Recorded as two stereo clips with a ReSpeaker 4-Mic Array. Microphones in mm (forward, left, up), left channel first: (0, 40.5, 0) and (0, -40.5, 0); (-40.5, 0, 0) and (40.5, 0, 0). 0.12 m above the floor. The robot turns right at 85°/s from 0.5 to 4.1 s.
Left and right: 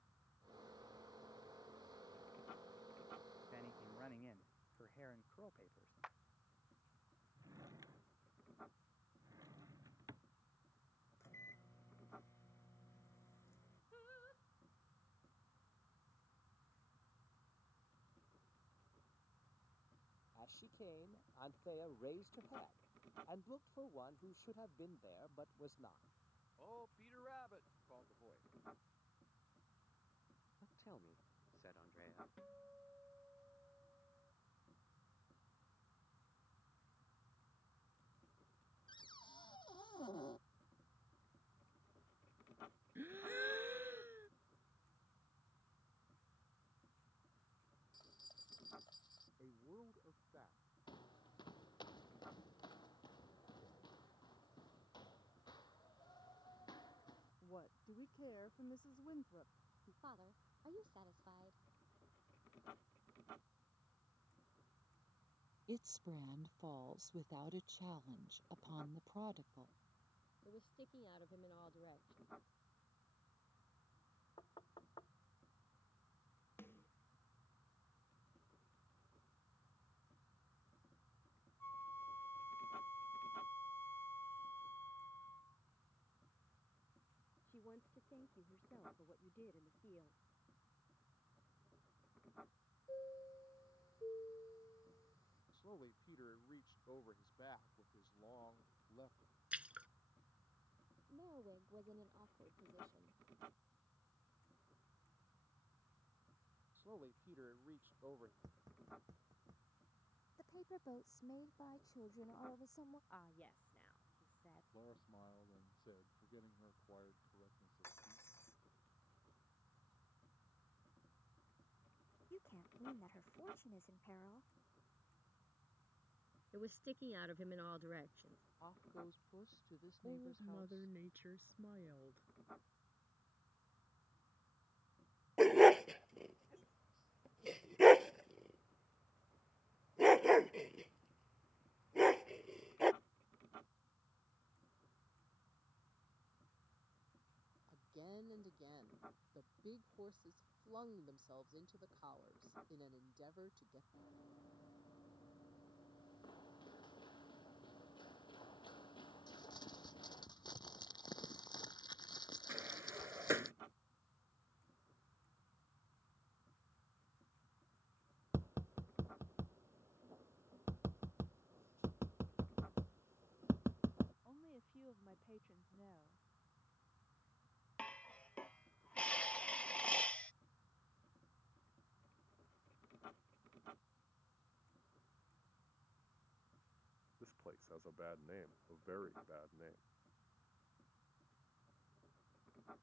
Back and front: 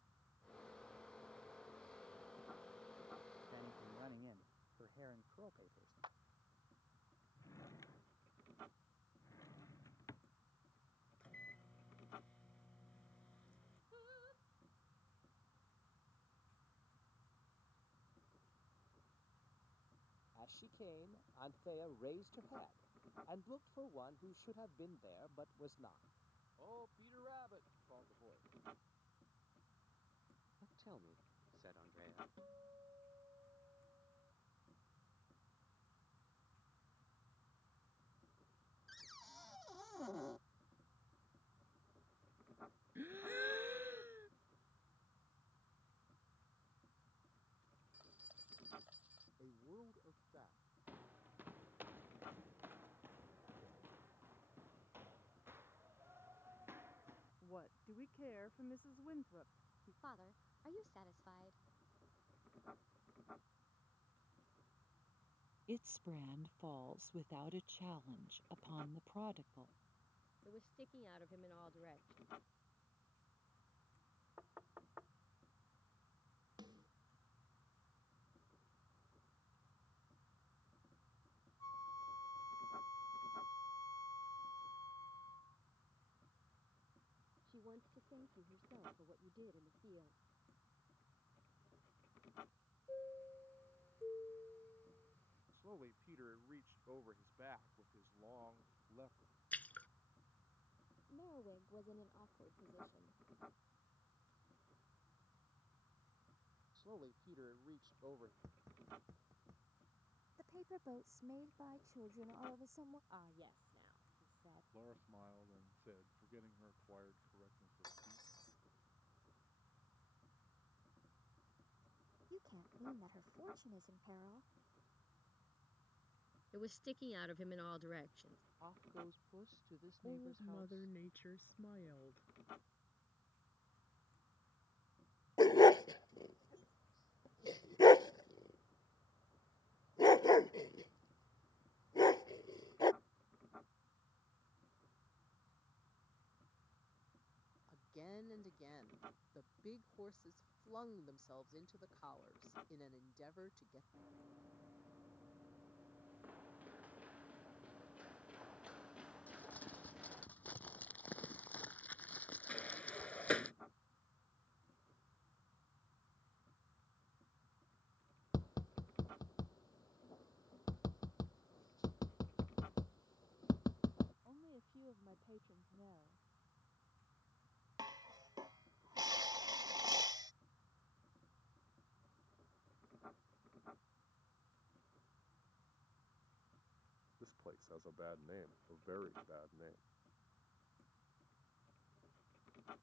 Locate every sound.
3.5 s a man speaking: 30° right; by 5.9 s 20° left
6.0 s a clap: 5° right
7.4 s a drawer: 135° right
11.2 s a microwave: 115° left
13.9 s singing: 20° left
20.4 s a man speaking: 135° left
26.6 s a man speaking: 5° left
30.6 s a man speaking: 35° left
32.4 s a guitar: straight ahead
38.9 s a cupboard door: 90° left
43.0 s a gasp: 45° right
47.9 s keys jangling: 70° left
49.4 s a man speaking: 30° right
50.9 s footsteps: 70° left; by 57.3 s 60° left
57.4 s a woman speaking: 110° left
60.0 s a woman speaking: 90° right
65.7 s a woman speaking: 60° right
70.5 s a woman speaking: 100° left
74.4 s knocking: 70° left
76.6 s a snare drum: 25° left
81.6 s a flute: 150° left
87.5 s a woman speaking: 25° left
92.9 s a chime: 120° left
95.5 s a man speaking: 60° left
99.5 s a splash: 140° right
101.1 s a woman speaking: 130° right
106.8 s a man speaking: 25° right
108.4 s tapping: 50° right
110.4 s a woman speaking: 50° left
113.1 s a woman speaking: 20° left
114.7 s a man speaking: 65° left
117.8 s cutlery clinking: 150° left
122.3 s a woman speaking: 30° left
126.5 s a woman speaking: 90° right
128.6 s a woman speaking: 45° left
130.0 s a woman speaking: 135° right
135.4 s a dog barking: 175° right
147.7 s a woman speaking: 100° right
153.9 s running footsteps: 65° left; by 160.3 s 80° left
159.3 s crumpling: 110° left
162.5 s a sliding door: 115° right
168.3 s tapping: 145° right
174.2 s a woman speaking: 10° right
177.8 s dishes clattering: 20° left
187.2 s a man speaking: 30° right